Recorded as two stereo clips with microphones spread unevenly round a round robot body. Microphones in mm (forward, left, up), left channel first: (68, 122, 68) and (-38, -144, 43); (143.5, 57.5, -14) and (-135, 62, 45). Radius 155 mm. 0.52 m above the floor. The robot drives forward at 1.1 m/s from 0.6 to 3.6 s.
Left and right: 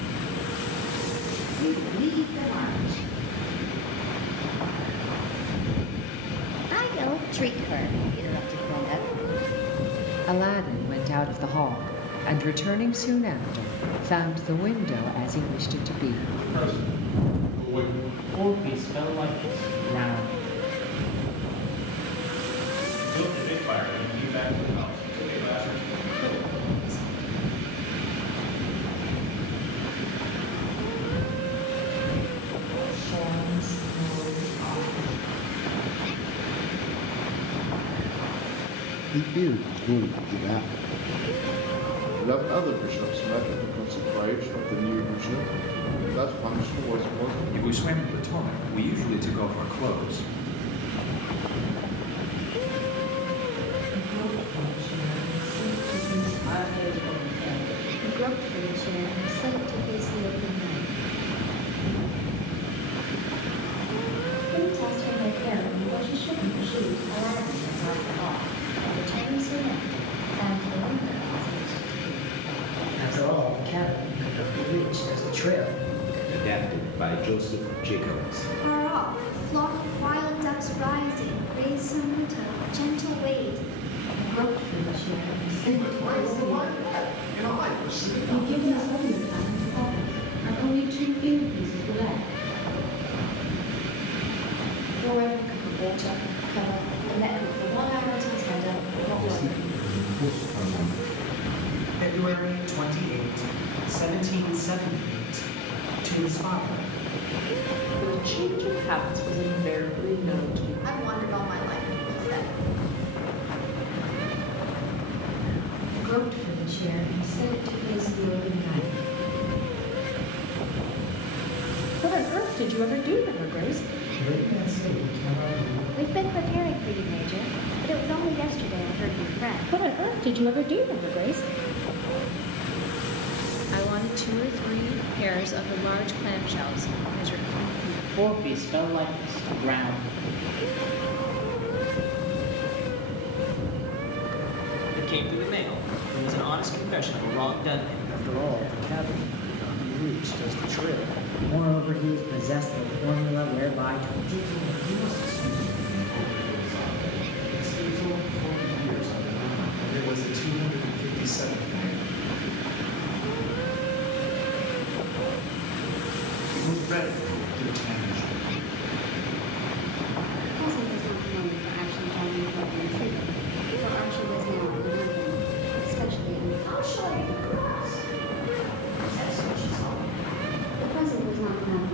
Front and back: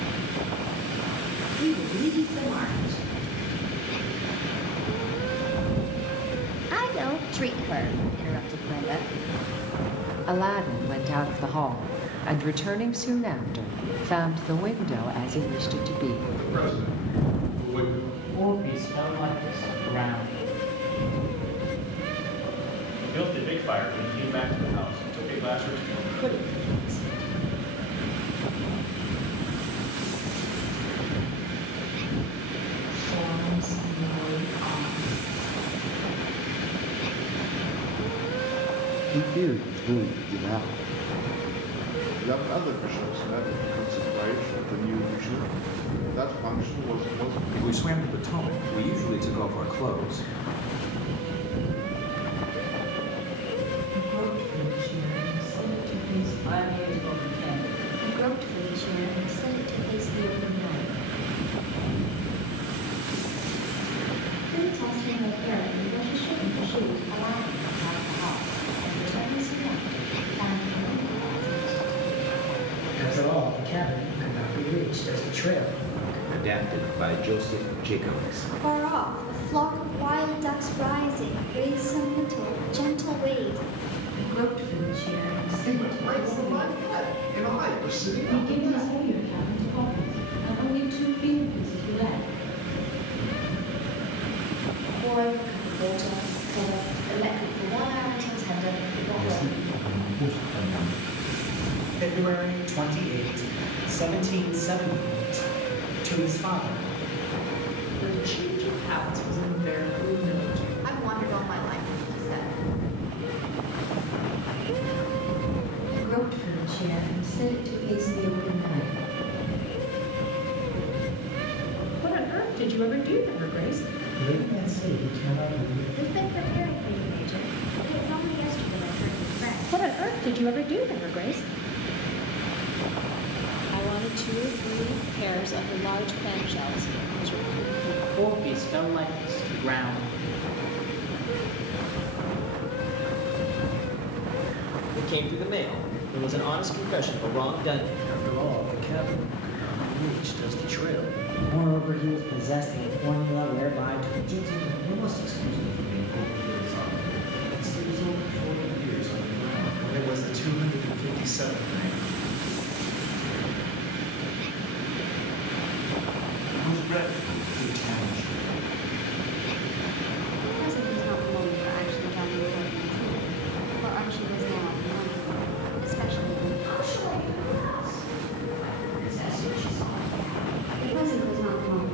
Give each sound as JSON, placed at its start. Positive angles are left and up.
{"t": 1.6, "sound": "a woman speaking", "azimuth_deg": 70, "distance_m": 1.6}
{"t": 6.7, "sound": "a woman speaking", "azimuth_deg": 55, "distance_m": 0.7}
{"t": 10.3, "sound": "a woman speaking", "azimuth_deg": 65, "distance_m": 0.7}
{"t": 16.3, "sound": "a man speaking", "azimuth_deg": 130, "distance_m": 5.0}
{"t": 18.4, "sound": "a man speaking", "azimuth_deg": -15, "distance_m": 4.5}
{"t": 23.0, "sound": "a man speaking", "azimuth_deg": 80, "distance_m": 3.0}
{"t": 25.9, "sound": "a woman speaking", "azimuth_deg": 105, "distance_m": 2.0}
{"t": 32.9, "sound": "a woman speaking", "azimuth_deg": 135, "distance_m": 3.0}
{"t": 39.1, "sound": "a man speaking", "azimuth_deg": 85, "distance_m": 0.6}
{"t": 42.2, "sound": "a man speaking", "azimuth_deg": -125, "distance_m": 0.8}
{"t": 47.5, "sound": "a man speaking", "azimuth_deg": 35, "distance_m": 1.3}
{"t": 53.9, "sound": "a woman speaking", "azimuth_deg": -170, "distance_m": 4.5}
{"t": 56.5, "sound": "a woman speaking", "azimuth_deg": 170, "distance_m": 3.5}
{"t": 58.0, "sound": "a woman speaking", "azimuth_deg": 175, "distance_m": 1.3}
{"t": 64.5, "sound": "a woman speaking", "azimuth_deg": 0, "distance_m": 5.0}
{"t": 67.1, "sound": "a woman speaking", "azimuth_deg": -10, "distance_m": 3.0}
{"t": 73.0, "sound": "a man speaking", "azimuth_deg": 40, "distance_m": 2.5}
{"t": 76.3, "sound": "a man speaking", "azimuth_deg": 125, "distance_m": 1.0}
{"t": 78.6, "sound": "a woman speaking", "azimuth_deg": 105, "distance_m": 1.8}
{"t": 84.2, "sound": "a woman speaking", "azimuth_deg": 55, "distance_m": 4.5}
{"t": 85.7, "sound": "a man speaking", "azimuth_deg": 140, "distance_m": 2.5}
{"t": 88.3, "sound": "a woman speaking", "azimuth_deg": -20, "distance_m": 3.0}
{"t": 95.0, "sound": "a woman speaking", "azimuth_deg": 125, "distance_m": 3.0}
{"t": 99.2, "sound": "a man speaking", "azimuth_deg": 85, "distance_m": 4.0}
{"t": 102.0, "sound": "a man speaking", "azimuth_deg": 110, "distance_m": 2.5}
{"t": 108.0, "sound": "a woman speaking", "azimuth_deg": -20, "distance_m": 1.9}
{"t": 110.8, "sound": "a woman speaking", "azimuth_deg": -160, "distance_m": 1.8}
{"t": 115.9, "sound": "a woman speaking", "azimuth_deg": 55, "distance_m": 3.0}
{"t": 122.0, "sound": "a woman speaking", "azimuth_deg": -10, "distance_m": 1.3}
{"t": 124.2, "sound": "a man speaking", "azimuth_deg": 55, "distance_m": 2.5}
{"t": 126.0, "sound": "a woman speaking", "azimuth_deg": -20, "distance_m": 1.2}
{"t": 129.7, "sound": "a woman speaking", "azimuth_deg": -65, "distance_m": 0.8}
{"t": 133.7, "sound": "a woman speaking", "azimuth_deg": 35, "distance_m": 0.8}
{"t": 138.2, "sound": "a man speaking", "azimuth_deg": -145, "distance_m": 1.1}
{"t": 144.9, "sound": "a man speaking", "azimuth_deg": 70, "distance_m": 1.5}
{"t": 148.1, "sound": "a man speaking", "azimuth_deg": 180, "distance_m": 1.2}
{"t": 151.5, "sound": "a man speaking", "azimuth_deg": 25, "distance_m": 1.0}
{"t": 154.3, "sound": "a man speaking", "azimuth_deg": 150, "distance_m": 3.5}
{"t": 159.8, "sound": "a man speaking", "azimuth_deg": 130, "distance_m": 2.5}
{"t": 166.6, "sound": "a man speaking", "azimuth_deg": 10, "distance_m": 3.0}
{"t": 170.4, "sound": "a woman speaking", "azimuth_deg": -170, "distance_m": 1.2}
{"t": 176.6, "sound": "a man speaking", "azimuth_deg": 10, "distance_m": 1.9}
{"t": 180.8, "sound": "a woman speaking", "azimuth_deg": 145, "distance_m": 2.0}